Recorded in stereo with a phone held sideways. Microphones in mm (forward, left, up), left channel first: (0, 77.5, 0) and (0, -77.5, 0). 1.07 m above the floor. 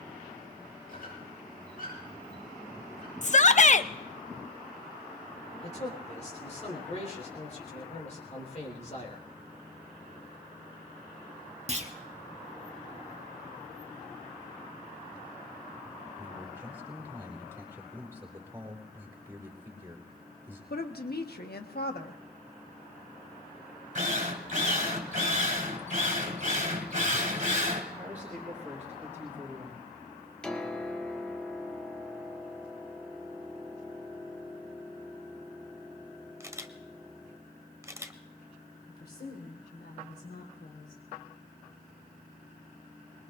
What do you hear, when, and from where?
0.9 s a squeak: 65° left (ahead or behind), 9.5 m
3.2 s a shout: 50° left (ahead or behind), 0.6 m
5.6 s a man speaking: 45° left (ahead or behind), 4 m
11.7 s a clunk: 45° right (ahead or behind), 1.1 m
16.2 s a man speaking: 15° right (ahead or behind), 4 m
20.7 s a woman speaking: 75° left (ahead or behind), 1.3 m
23.9 s a drill: 50° right (ahead or behind), 2 m
27.9 s a man speaking: 10° right (ahead or behind), 3.5 m
30.4 s a piano: 5° left (ahead or behind), 1.4 m
36.4 s a camera shutter: 20° right (ahead or behind), 0.8 m
38.9 s a woman speaking: 75° left (ahead or behind), 4 m